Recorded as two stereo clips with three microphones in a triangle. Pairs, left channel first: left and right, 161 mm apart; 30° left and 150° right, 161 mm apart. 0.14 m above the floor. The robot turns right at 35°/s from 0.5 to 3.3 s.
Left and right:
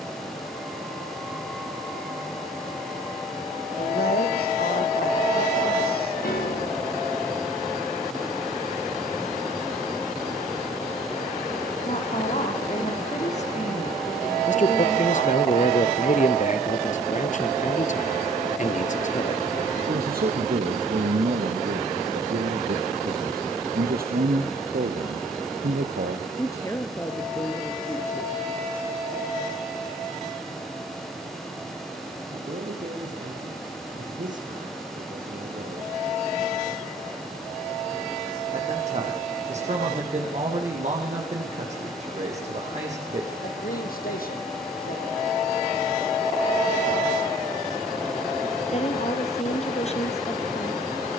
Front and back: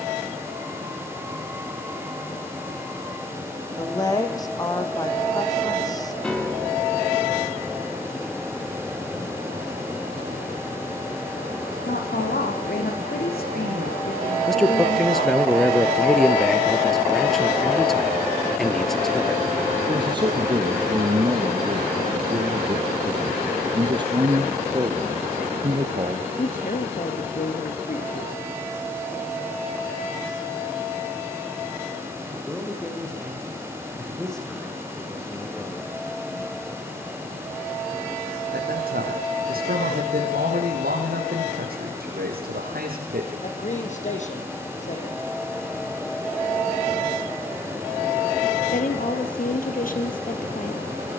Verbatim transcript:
Legs are by preference. Mister Buckfin is found wherever a Canadian bank opens a branch in a county town and needs a teller. There's a certain day when another will appear with the ticket and just one forward, whom they call the terrified of the future. Early days after, his time was never left. At that time, the stone had been already long enough in the country to raise to the highest bid at Green Station. Setting all the same traditions of the time.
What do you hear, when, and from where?
3.8 s a woman speaking: 95° left, 5 m
6.2 s a piano: 115° left, 5 m
11.8 s a woman speaking: 45° left, 8.5 m
14.5 s a man speaking: 120° left, 2.5 m
19.9 s a man speaking: 90° right, 3 m
26.4 s a woman speaking: 25° left, 2.5 m
32.3 s a man speaking: 55° right, 6.5 m
38.5 s a man speaking: 135° right, 7 m
43.4 s a man speaking: 70° left, 5 m
48.7 s a woman speaking: 50° left, 4 m